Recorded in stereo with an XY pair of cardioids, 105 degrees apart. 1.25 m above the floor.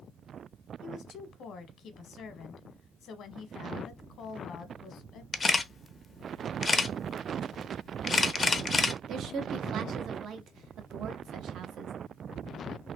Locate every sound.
0.8 s a woman speaking: 65° left, 1.1 m
5.3 s a camera shutter: 30° left, 0.6 m
9.1 s a woman speaking: 65° right, 1.0 m